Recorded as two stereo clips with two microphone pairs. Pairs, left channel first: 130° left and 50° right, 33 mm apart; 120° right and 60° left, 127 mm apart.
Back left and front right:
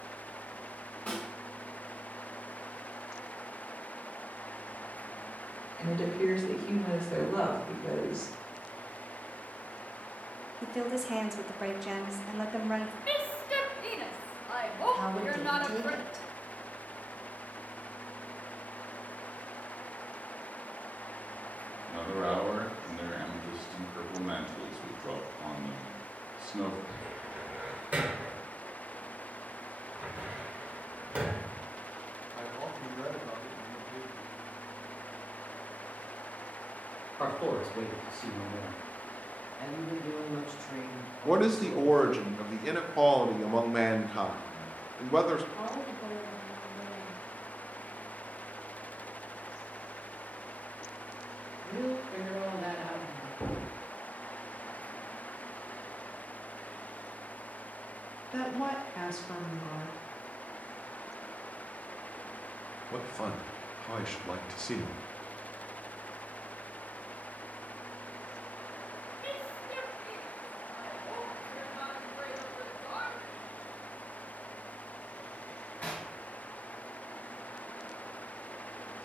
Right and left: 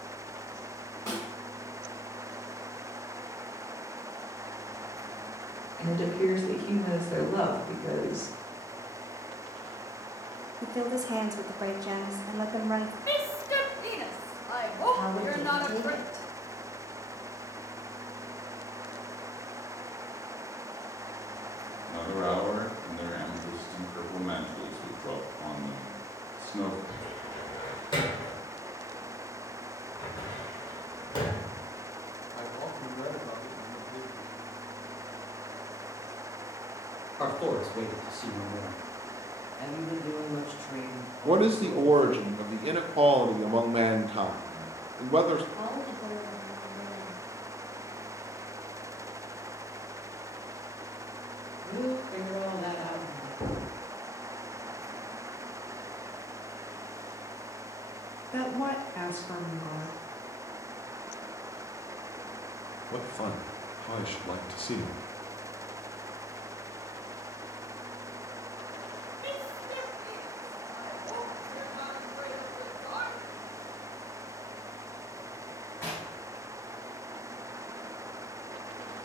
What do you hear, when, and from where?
1.1 s a snare drum: 175° left, 2.0 m
5.8 s a woman speaking: 165° left, 1.7 m
10.6 s a woman speaking: 20° left, 0.6 m
13.1 s a woman speaking: 175° left, 0.8 m
14.9 s a woman speaking: 90° right, 0.8 m
21.9 s a man speaking: 50° right, 1.1 m
26.9 s a cupboard door: 70° right, 0.9 m
32.3 s a man speaking: 110° right, 0.9 m
37.2 s a man speaking: 145° left, 2 m
39.6 s a man speaking: 165° left, 1.3 m
41.2 s a man speaking: 50° left, 0.5 m
45.5 s a woman speaking: 140° left, 2.5 m
51.6 s a woman speaking: 60° right, 1.2 m
53.4 s a thud: 135° left, 2.5 m
58.3 s a woman speaking: 165° left, 0.5 m
62.9 s a man speaking: 165° right, 0.7 m
69.2 s a woman speaking: 125° left, 2.5 m
75.8 s knocking: 165° left, 2 m